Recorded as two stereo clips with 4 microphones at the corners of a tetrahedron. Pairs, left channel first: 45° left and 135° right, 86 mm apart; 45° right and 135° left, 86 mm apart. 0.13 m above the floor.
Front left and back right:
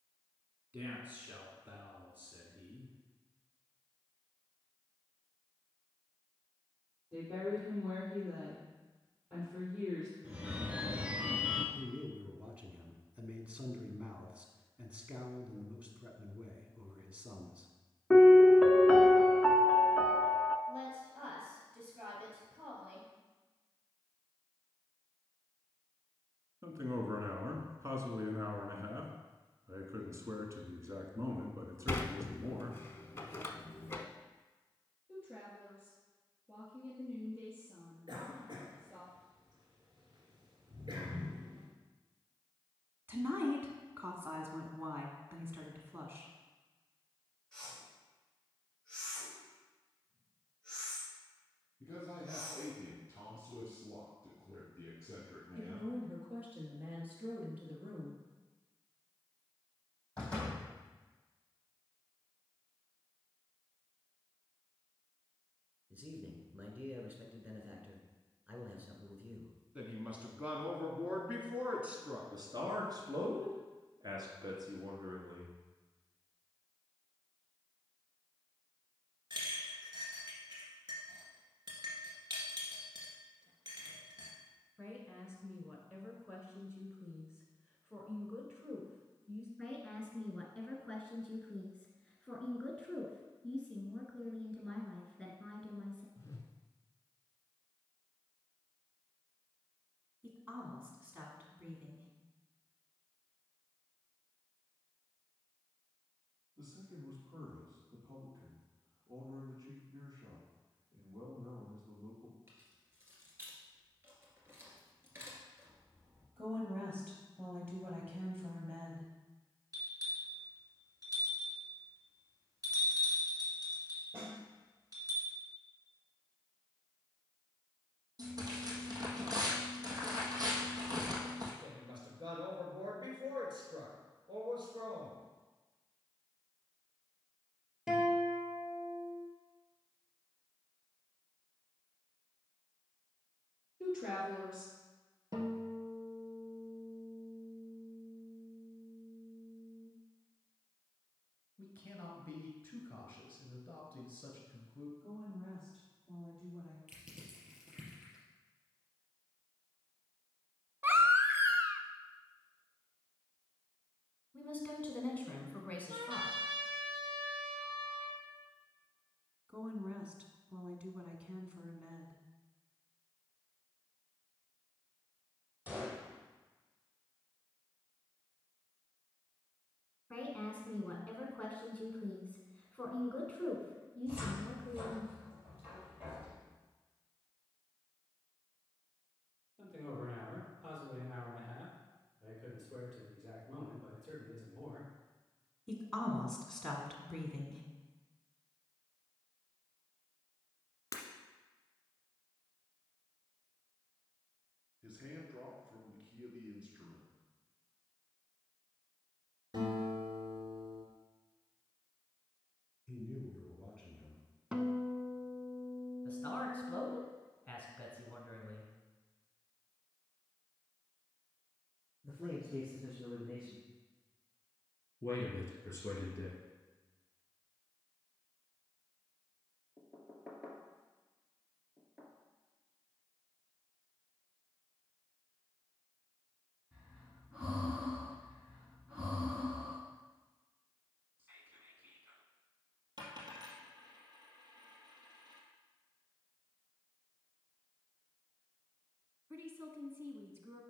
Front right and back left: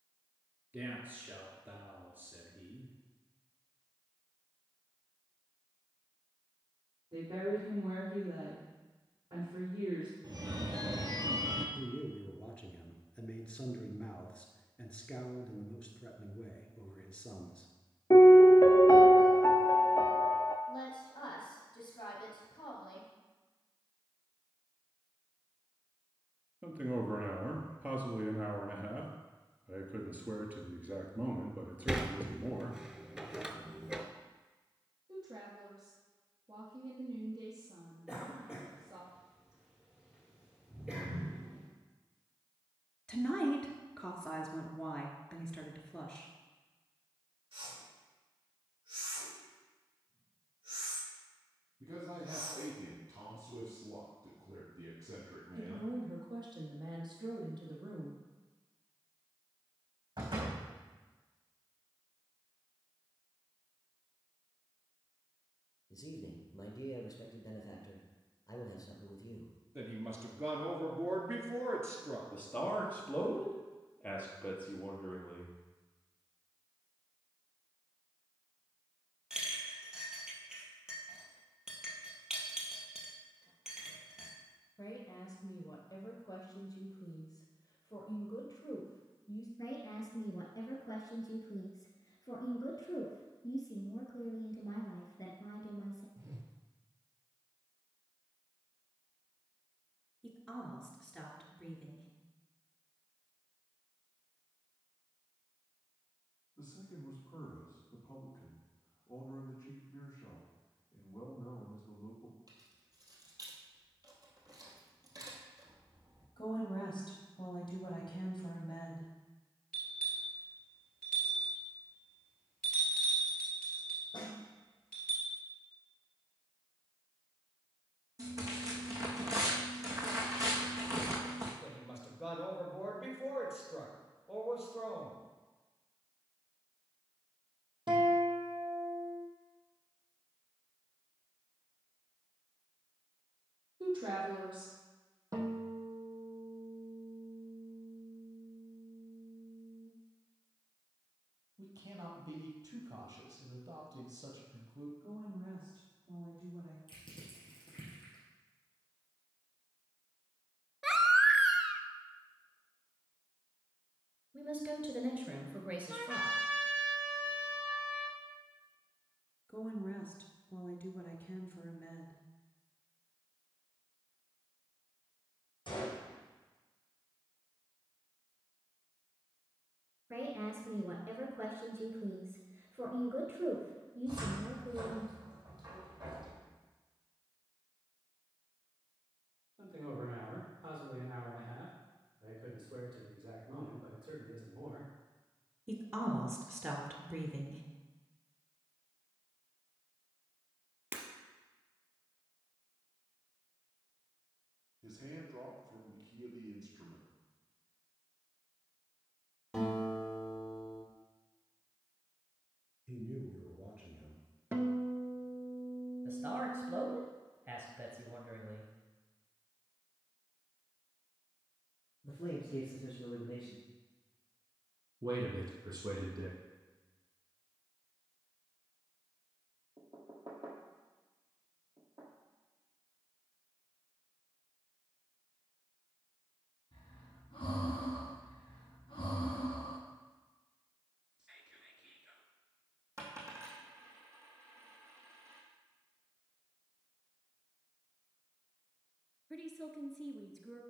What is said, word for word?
Dance shalt thou, said he. They buried him where he lay, and for years he knew we were watching him, and made sundry mouths, and scowled in the most threatening way over his sons. Let us describe it calmly. Something over an hour, possibly an hour and a half. I couldn't swear to the exact moment, but it certainly wasn't more. Two travelers, walking in the noonday sun, soft. Tonight? Koth's eyes went wide, then he started to flush. Because I have faith in Tom Swift's luck, declared the eccentric man. Ignoring her question, the man strode into the room. This evening, my dear respected benefactor, I will have supper with you. Then he must have gone overboard before it struck. The star exploded? Asked Betsy wonderingly. Pray ask me whatever questions you please, for in good truth you... Pray ask me whatever questions you please, for in good truth you see more clearly into my life than I do myself. He almost stopped breathing. The second was Purvis, the publican, owner of the chief beer shop, and well known as the local... Go and rest while I do what I can for Ahmed. Then he must have gone overboard before it struck, or was thrown. Two travelers. We cannot be too cautious in adopting such a conclusion. Go and rest while I do what I... We must go to the next room for Grace's frock. Go and rest while I do what I can for Ahmed. Pray ask me whatever questions you please, for in good truth you see more clearly. Something over an hour, possibly an hour and a half. I couldn't swear to the exact moment, but it certainly isn't more. He almost stopped breathing. His hand dropped from the key of the instrument. He knew we were watching him. The star exploded? Asked Betsy wonderingly. The flames gave sufficient illumination. Wait a bit, persuaded Dick. Pretty silken seaweeds grew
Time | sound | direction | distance
0.7 | a man speaking | straight behind | 1.7 m
7.1 | a woman speaking | 145° left | 4 m
10.2 | a phone ringing | 155° left | 1.1 m
11.8 | a man speaking | 95° right | 1.1 m
18.1 | a piano | 35° right | 0.5 m
20.7 | a woman speaking | 70° right | 3.5 m
26.6 | a man speaking | 165° right | 1.3 m
31.9 | a sliding door | 65° left | 0.6 m
35.1 | a woman speaking | 160° left | 2.5 m
38.1 | a cough | 145° right | 2.5 m
43.1 | a woman speaking | 115° right | 1.3 m
47.5 | a whoosh | 130° left | 4 m
51.8 | a man speaking | 110° left | 3 m
55.5 | a woman speaking | 155° left | 2.5 m
60.2 | a door slam | 120° left | 3.5 m
65.9 | a man speaking | 70° right | 1.6 m
69.8 | a woman speaking | 160° left | 1.5 m
72.3 | a man speaking | 115° right | 1.9 m
79.3 | a clink | 145° right | 1.7 m
84.8 | a woman speaking | 60° right | 1.5 m
89.6 | a woman speaking | 40° right | 1.9 m
96.2 | a whoosh | 90° left | 0.8 m
100.2 | a woman speaking | 120° right | 1.7 m
106.6 | a man speaking | 95° right | 3 m
112.5 | keys jangling | 165° left | 2.0 m
116.4 | a woman speaking | 70° right | 3.5 m
119.7 | a bell | 120° right | 2.5 m
124.1 | a snare drum | 70° right | 3 m
128.2 | tearing paper | straight behind | 1.9 m
131.6 | a woman speaking | 140° right | 2.5 m
137.9 | a guitar | 140° left | 1.9 m
143.8 | a woman speaking | 140° left | 3.5 m
145.3 | a guitar | straight behind | 1.6 m
151.6 | a man speaking | 110° left | 1.9 m
155.0 | a woman speaking | 145° left | 3.5 m
156.9 | crushing | 55° right | 4 m
160.8 | a baby crying | 145° right | 0.5 m
164.3 | a woman speaking | 85° left | 1.1 m
165.9 | a trumpet | 145° right | 1.1 m
169.5 | a woman speaking | 80° right | 1.1 m
175.7 | a gunshot | 65° right | 1.9 m
180.1 | a woman speaking | 105° left | 1.2 m
184.1 | a cupboard door | 155° left | 3.5 m
189.6 | a man speaking | 135° left | 3.5 m
195.7 | a woman speaking | 125° left | 1.3 m
200.9 | breaking glass | 85° left | 1.3 m
204.8 | a man speaking | 155° left | 2 m
209.5 | a guitar | 130° right | 2.5 m
212.9 | a man speaking | 115° left | 1.4 m
214.5 | a guitar | 160° left | 1.0 m
216.1 | a man speaking | 100° left | 1.6 m
222.0 | a man speaking | 50° right | 2 m
225.0 | a man speaking | 105° left | 2.5 m
229.8 | knocking | 145° left | 1.9 m
236.7 | breathing | 65° right | 4 m
241.2 | whispering | 155° right | 1.1 m
243.0 | a dropped coin | 170° right | 2.0 m
249.3 | a woman speaking | 130° right | 1.2 m